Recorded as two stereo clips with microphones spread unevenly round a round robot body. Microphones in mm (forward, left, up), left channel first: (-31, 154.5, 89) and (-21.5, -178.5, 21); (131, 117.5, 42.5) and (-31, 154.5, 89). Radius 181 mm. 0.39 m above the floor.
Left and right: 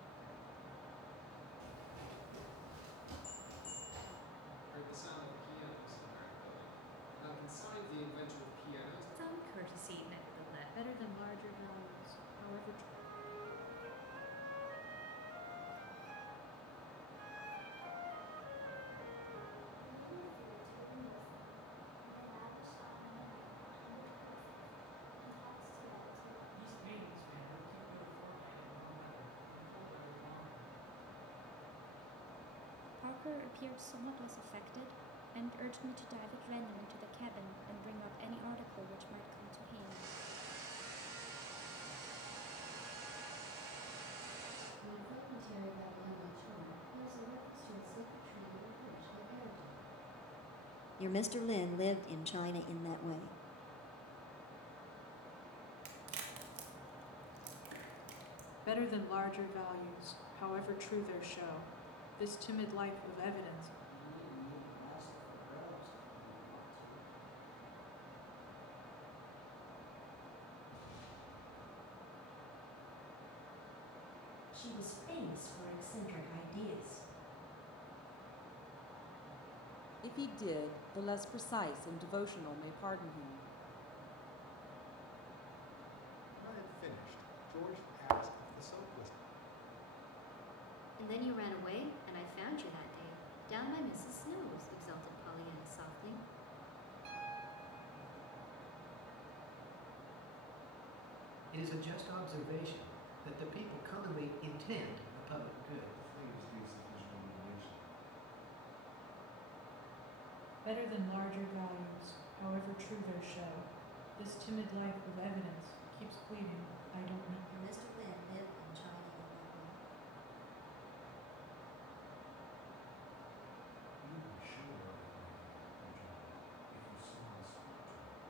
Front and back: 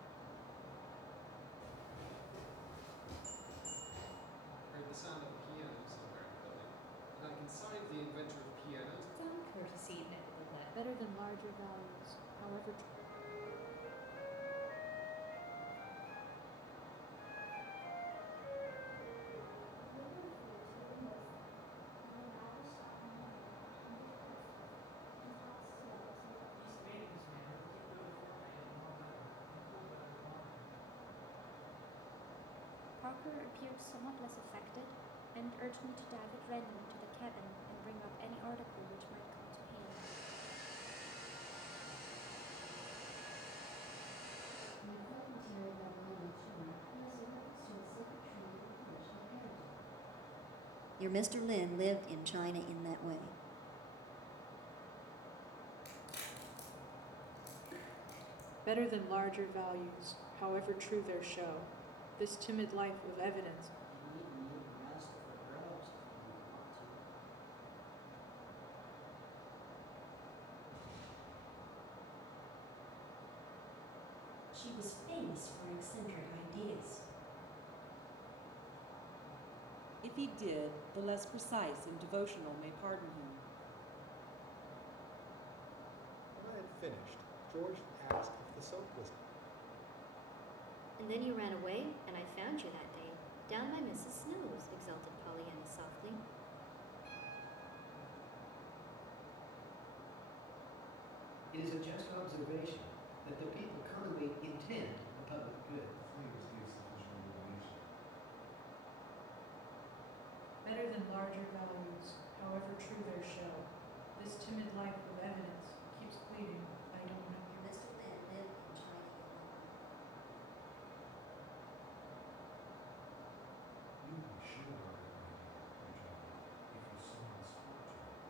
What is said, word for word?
Heard the sound of pianos somewhere in the building. Now, inside the inventor of pianos... Some courtesy, nevertheless. Better than larger values, however... Parker appeared somewhat less affected, and urged me to dive at random into the cabin and bring up any article which might come to hand. My commentary about William Chong was a reference to a secret treaty of national heritage. Your Mister Lin lived in China in that way. Better than larger values, however true their show. This timid life of evidence. She was famous for eccentric ideas. If he did, the less precise and devotional may pardon him. When I had finished, George asked if the soap was... And then you ran away, and I found you that day, down by Missus Snow's, exulted Pollyanna softly. It is a just observation that the people commonly intend the public good. Better than larger values, however true their show. This timid life of evidence keeps pleading, I don't know. And Mister Lin lived in China.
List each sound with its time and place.
1.6 s footsteps: 100° right, 5 m; by 4.2 s 115° right, 4.5 m
3.2 s a bell: 150° left, 3.5 m
4.7 s a man speaking: 145° left, 5.5 m
9.2 s a woman speaking: 45° right, 2.0 m
10.8 s a woman speaking: 90° left, 0.8 m
12.9 s a flute: 45° right, 1.6 m
19.8 s a woman speaking: 85° right, 6 m
26.5 s a man speaking: 105° right, 6 m
33.0 s a woman speaking: 95° right, 1.0 m
39.8 s a blender: 100° right, 2 m
44.8 s a woman speaking: 75° right, 4.5 m
51.0 s a woman speaking: 165° left, 0.8 m
55.9 s a crack: 115° right, 2 m
58.7 s a woman speaking: 125° left, 1.2 m
63.9 s a man speaking: 145° left, 6 m
70.7 s an explosion: 130° left, 6.5 m
74.5 s a woman speaking: straight behind, 5 m
80.0 s a woman speaking: straight behind, 0.8 m
86.4 s a man speaking: 110° left, 1.2 m
88.1 s a thud: 60° right, 0.9 m
91.0 s a woman speaking: 125° left, 1.7 m
97.0 s a piano: 100° right, 3 m
101.5 s a man speaking: 130° right, 3 m
105.9 s a man speaking: 135° right, 4.5 m
110.7 s a woman speaking: 150° right, 3 m
117.5 s a woman speaking: 135° right, 3 m
124.0 s a man speaking: 155° left, 3 m